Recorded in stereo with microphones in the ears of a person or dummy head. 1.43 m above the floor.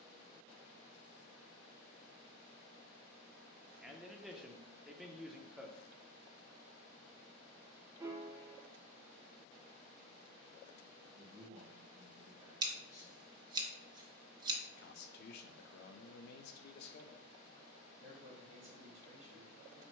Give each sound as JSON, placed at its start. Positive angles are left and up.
{"t": 3.8, "sound": "a man speaking", "side_deg": 0, "distance_m": 0.6}
{"t": 8.0, "sound": "a piano", "side_deg": -20, "distance_m": 0.6}
{"t": 11.2, "sound": "a man speaking", "side_deg": -35, "distance_m": 1.6}
{"t": 12.6, "sound": "scissors", "side_deg": -25, "distance_m": 1.0}
{"t": 14.7, "sound": "a man speaking", "side_deg": 55, "distance_m": 0.6}
{"t": 18.0, "sound": "a man speaking", "side_deg": -70, "distance_m": 1.1}